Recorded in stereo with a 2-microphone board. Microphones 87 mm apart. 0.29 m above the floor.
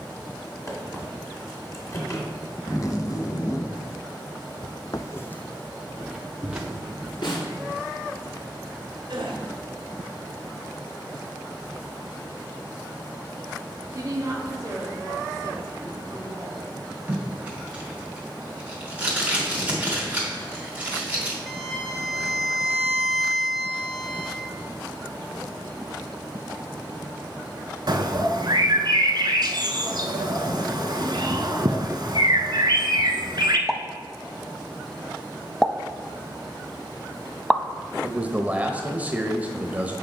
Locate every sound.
0.7 s a squeak: 40° left (ahead or behind), 1.6 m
2.7 s a zipper: 45° left (ahead or behind), 0.8 m
4.6 s footsteps: 65° left (ahead or behind), 0.5 m; by 7.1 s 10° right (ahead or behind), 2.0 m
7.2 s a snare drum: 65° left (ahead or behind), 3 m
9.1 s a gasp: 65° right (ahead or behind), 2 m
13.9 s a woman speaking: 40° right (ahead or behind), 1.5 m
17.1 s tape being pulled: 15° right (ahead or behind), 2.5 m
21.5 s a violin: 5° left (ahead or behind), 1.8 m
27.9 s a bird: 65° right (ahead or behind), 0.8 m
33.7 s a pop: 5° left (ahead or behind), 0.6 m
38.0 s a man speaking: 20° right (ahead or behind), 0.9 m